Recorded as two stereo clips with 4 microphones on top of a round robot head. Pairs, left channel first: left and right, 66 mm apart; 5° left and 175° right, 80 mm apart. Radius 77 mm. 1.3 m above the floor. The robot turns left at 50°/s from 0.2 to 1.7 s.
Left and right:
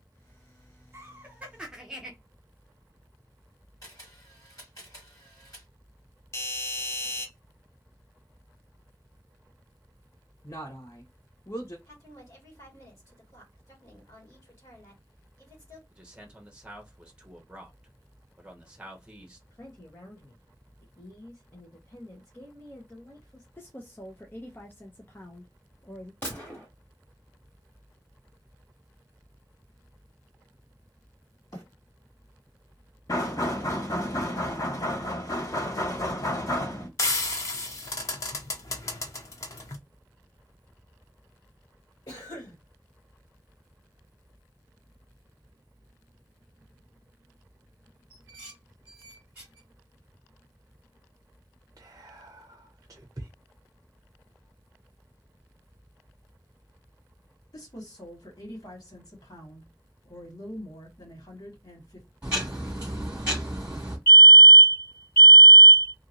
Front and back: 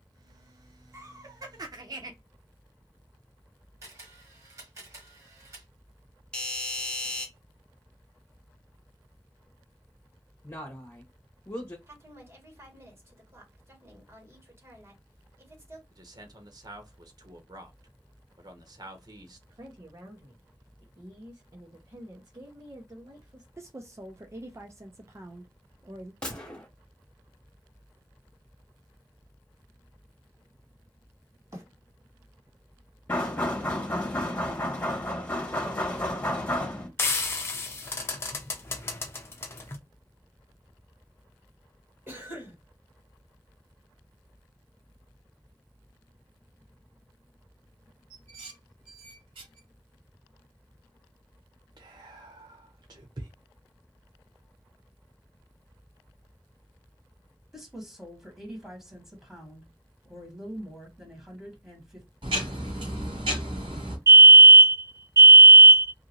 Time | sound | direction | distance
0.9 | laughter | 130° right | 0.8 m
3.8 | a camera shutter | 145° left | 1.4 m
6.3 | a doorbell | 80° left | 1.4 m
10.4 | a woman speaking | 65° left | 1.2 m
11.9 | a woman speaking | 130° left | 2.0 m
15.9 | a man speaking | 160° right | 1.0 m
19.5 | a woman speaking | 145° left | 1.1 m
23.6 | a woman speaking | 140° left | 0.5 m
26.2 | a gunshot | 70° left | 1.2 m
31.5 | a bird | 135° left | 2 m
33.1 | knocking | 75° left | 1.7 m
37.0 | frying | 60° left | 0.7 m
42.1 | a cough | 130° left | 1.9 m
48.1 | dishes clattering | 165° right | 1.2 m
51.8 | whispering | 130° right | 0.6 m
57.5 | a woman speaking | 100° left | 1.7 m
62.2 | ticking | 165° right | 1.7 m
64.1 | a fire alarm | 145° left | 1.6 m